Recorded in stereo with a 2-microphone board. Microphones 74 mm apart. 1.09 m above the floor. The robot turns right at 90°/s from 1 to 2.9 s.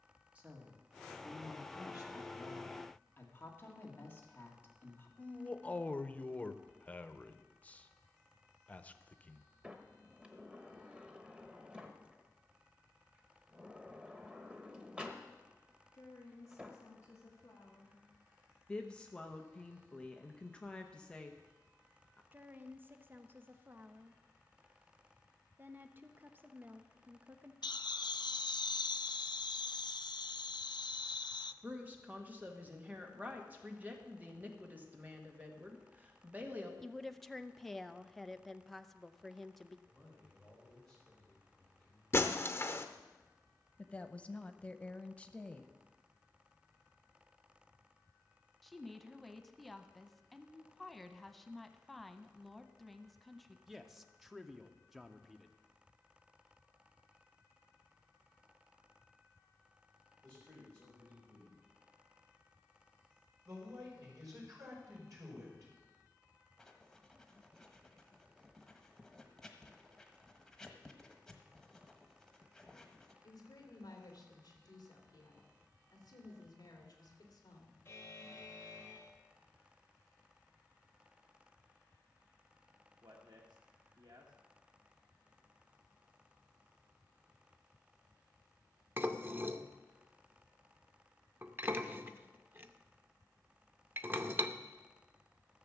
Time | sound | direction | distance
0.3 | a woman speaking | 20° right | 2 m
5.2 | a man speaking | 20° left (ahead or behind) | 0.6 m
9.6 | a sliding door | 15° right (ahead or behind) | 1.2 m
15.9 | a woman speaking | 45° left (ahead or behind) | 1.9 m
18.7 | a woman speaking | 15° left (ahead or behind) | 0.8 m
22.3 | a woman speaking | 30° right (ahead or behind) | 0.7 m
27.6 | laughter | 85° left | 0.5 m
31.6 | a woman speaking | 25° right (ahead or behind) | 1.7 m
36.8 | a woman speaking | centre (ahead or behind) | 0.6 m
39.9 | a man speaking | 5° left (ahead or behind) | 5 m
42.1 | breaking glass | 35° left (ahead or behind) | 0.8 m
43.8 | a woman speaking | 20° left (ahead or behind) | 0.7 m
48.6 | a woman speaking | centre (ahead or behind) | 0.8 m
53.7 | a man speaking | 5° right (ahead or behind) | 0.6 m
60.2 | a man speaking | 15° left (ahead or behind) | 5 m
63.5 | a man speaking | 50° right (ahead or behind) | 5.5 m
66.6 | writing | 5° left (ahead or behind) | 1.3 m
73.2 | a woman speaking | 65° left (ahead or behind) | 2.5 m
77.8 | a buzzer | 35° left (ahead or behind) | 2.5 m
83.0 | a man speaking | 70° right (ahead or behind) | 1.1 m
89.0 | dishes clattering | 30° right (ahead or behind) | 0.6 m